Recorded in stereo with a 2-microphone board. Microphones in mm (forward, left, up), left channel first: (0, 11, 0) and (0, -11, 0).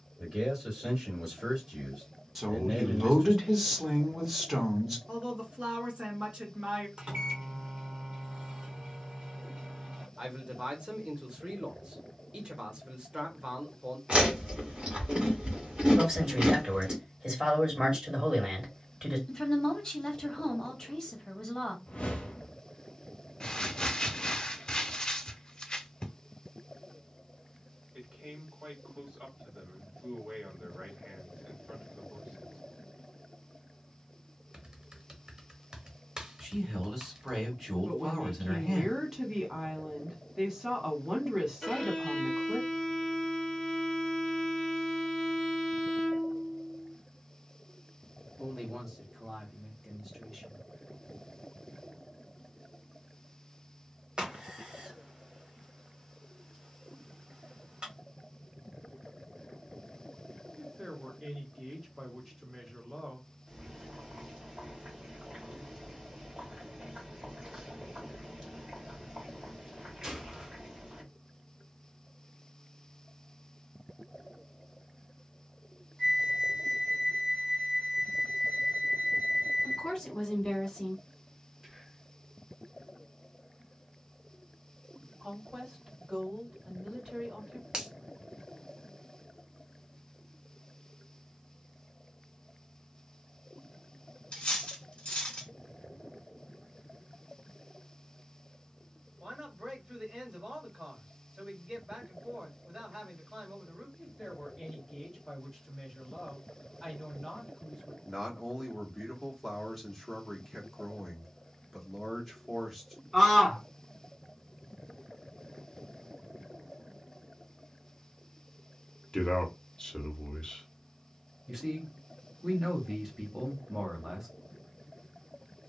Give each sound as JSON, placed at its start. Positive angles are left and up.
{"t": 0.2, "sound": "a man speaking", "side_deg": -15, "distance_m": 1.8}
{"t": 2.4, "sound": "a woman speaking", "side_deg": -15, "distance_m": 1.1}
{"t": 5.1, "sound": "a woman speaking", "side_deg": -55, "distance_m": 1.6}
{"t": 7.0, "sound": "a microwave", "side_deg": -50, "distance_m": 0.8}
{"t": 10.2, "sound": "a man speaking", "side_deg": -40, "distance_m": 0.9}
{"t": 14.1, "sound": "chewing", "side_deg": -45, "distance_m": 1.5}
{"t": 16.0, "sound": "a man speaking", "side_deg": -30, "distance_m": 2.0}
{"t": 19.3, "sound": "a woman speaking", "side_deg": 30, "distance_m": 1.2}
{"t": 21.9, "sound": "a whoosh", "side_deg": 60, "distance_m": 0.8}
{"t": 23.4, "sound": "crumpling", "side_deg": 40, "distance_m": 0.6}
{"t": 27.9, "sound": "a man speaking", "side_deg": -40, "distance_m": 1.6}
{"t": 34.5, "sound": "typing on a keyboard", "side_deg": -35, "distance_m": 0.7}
{"t": 36.4, "sound": "a man speaking", "side_deg": -20, "distance_m": 1.4}
{"t": 37.9, "sound": "a woman speaking", "side_deg": -25, "distance_m": 1.0}
{"t": 41.6, "sound": "a violin", "side_deg": 10, "distance_m": 1.2}
{"t": 48.4, "sound": "a man speaking", "side_deg": -5, "distance_m": 0.8}
{"t": 54.2, "sound": "a crack", "side_deg": -45, "distance_m": 1.2}
{"t": 60.6, "sound": "a woman speaking", "side_deg": -15, "distance_m": 1.1}
{"t": 63.5, "sound": "boiling", "side_deg": -30, "distance_m": 1.7}
{"t": 70.0, "sound": "a gunshot", "side_deg": -25, "distance_m": 1.2}
{"t": 76.0, "sound": "a flute", "side_deg": -80, "distance_m": 0.9}
{"t": 79.6, "sound": "a woman speaking", "side_deg": 30, "distance_m": 1.8}
{"t": 81.6, "sound": "whispering", "side_deg": -5, "distance_m": 0.8}
{"t": 85.2, "sound": "a woman speaking", "side_deg": -40, "distance_m": 1.9}
{"t": 87.7, "sound": "a finger snap", "side_deg": -30, "distance_m": 0.7}
{"t": 94.3, "sound": "cutlery clinking", "side_deg": 55, "distance_m": 1.2}
{"t": 99.2, "sound": "a man speaking", "side_deg": -40, "distance_m": 2.0}
{"t": 104.0, "sound": "a woman speaking", "side_deg": 0, "distance_m": 1.5}
{"t": 108.0, "sound": "a man speaking", "side_deg": 0, "distance_m": 1.1}
{"t": 113.1, "sound": "a scream", "side_deg": -5, "distance_m": 1.4}
{"t": 119.1, "sound": "a man speaking", "side_deg": 30, "distance_m": 0.8}
{"t": 121.5, "sound": "a man speaking", "side_deg": -20, "distance_m": 0.9}